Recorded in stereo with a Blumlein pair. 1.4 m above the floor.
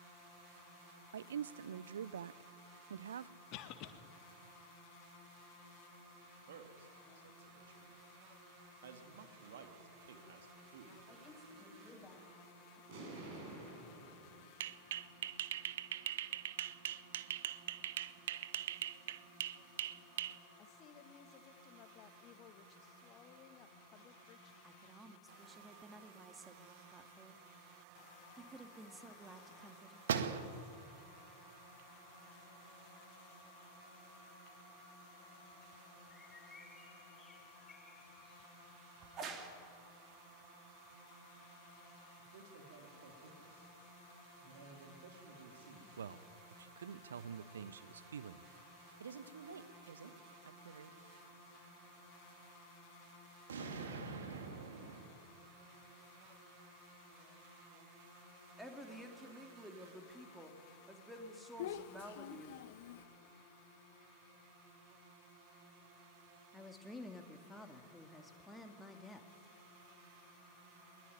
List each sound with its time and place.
1.1 s a woman speaking: 65° right, 0.6 m
3.5 s a cough: 40° left, 1.8 m
6.5 s a man speaking: 60° right, 2.5 m
11.1 s a woman speaking: straight ahead, 8 m
12.9 s an explosion: 50° right, 6.5 m
14.6 s a clap: 60° right, 0.8 m
20.6 s a woman speaking: 35° left, 2.0 m
24.6 s a woman speaking: 10° right, 2 m
30.1 s a door slam: 60° right, 1.6 m
36.1 s a bird: 15° left, 9.5 m
39.0 s a crack: 30° right, 3.5 m
42.2 s a man speaking: 55° right, 4 m
46.0 s a man speaking: 65° right, 0.8 m
49.0 s a woman speaking: 70° right, 1.6 m
53.5 s an explosion: 65° right, 2.5 m
58.6 s a woman speaking: 5° right, 3.5 m
61.6 s a child speaking: 55° left, 1.0 m
66.5 s a woman speaking: 5° left, 2.5 m